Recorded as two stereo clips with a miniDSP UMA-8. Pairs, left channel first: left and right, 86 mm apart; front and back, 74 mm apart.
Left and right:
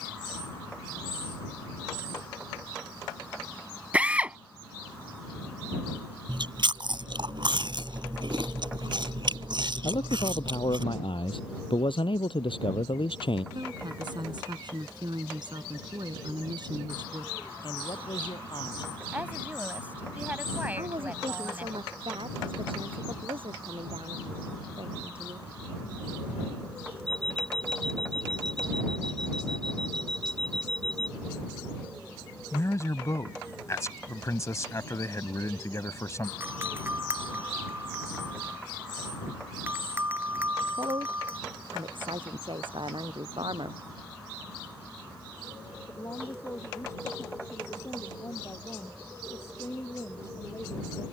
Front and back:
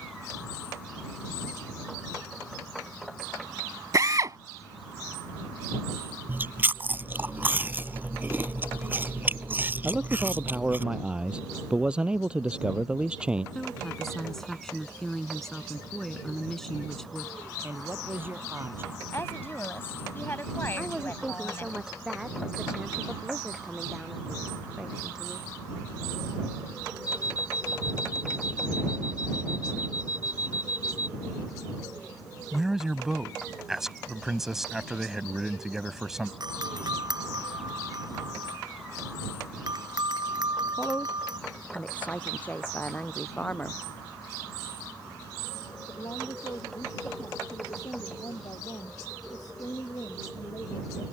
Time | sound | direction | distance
3.9 | a drill | 160° right | ?
6.3 | chewing | 115° right | ?
9.8 | a man speaking | 105° left | ?
13.6 | a woman speaking | 85° right | ?
17.6 | a man speaking | 120° left | ?
19.1 | a woman speaking | 35° right | ?
20.8 | a woman speaking | 100° right | ?
27.1 | an alarm clock | 115° right | ?
32.5 | a man speaking | 100° left | ?
36.4 | a doorbell | 155° right | ?
40.8 | a woman speaking | 70° right | ?
45.9 | a woman speaking | 35° left | ?